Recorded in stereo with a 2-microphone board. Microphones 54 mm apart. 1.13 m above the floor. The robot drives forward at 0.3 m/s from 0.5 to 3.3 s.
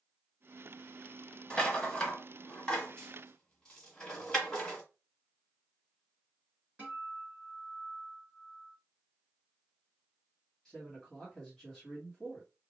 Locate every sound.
1.5 s a rattle: 15° left (ahead or behind), 1.5 m; by 4.8 s 10° left (ahead or behind), 2.0 m
6.8 s a guitar: 30° right (ahead or behind), 2.5 m
10.7 s a man speaking: 10° left (ahead or behind), 1.9 m